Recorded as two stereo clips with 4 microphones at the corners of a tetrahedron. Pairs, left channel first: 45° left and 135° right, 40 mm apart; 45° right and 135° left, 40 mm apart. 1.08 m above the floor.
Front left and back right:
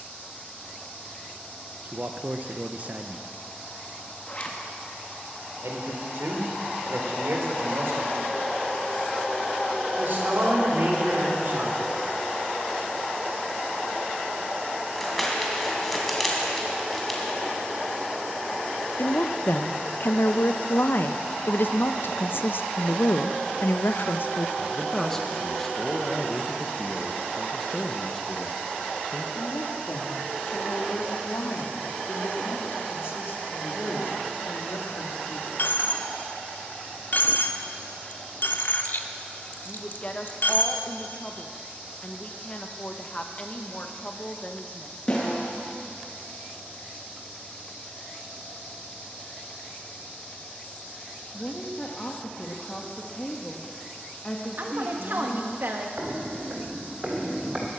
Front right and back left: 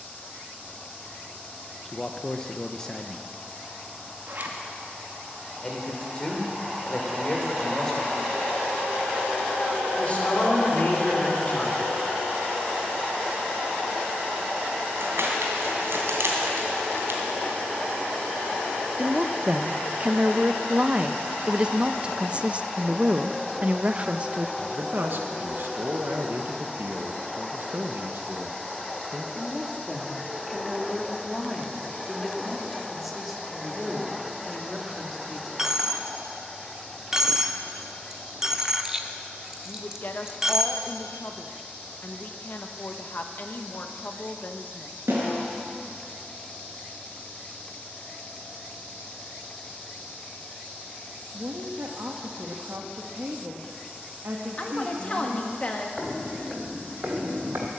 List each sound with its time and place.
1.9 s a man speaking: 115° right, 0.7 m
4.3 s a zipper: 105° left, 1.8 m
5.6 s a man speaking: 120° right, 3.5 m
9.9 s a man speaking: 100° right, 3.5 m
14.9 s crumpling: 130° left, 2.5 m
19.0 s a woman speaking: 75° left, 0.6 m
24.6 s a man speaking: 125° left, 1.3 m
29.4 s a woman speaking: 50° left, 2 m
35.6 s a dropped coin: 60° left, 0.9 m
39.6 s a woman speaking: 15° right, 1.3 m
45.1 s a snare drum: 115° left, 6.5 m
51.3 s a woman speaking: 115° left, 1.5 m
54.6 s a woman speaking: 105° right, 1.5 m
56.0 s footsteps: 125° right, 1.9 m; by 57.7 s 150° left, 1.9 m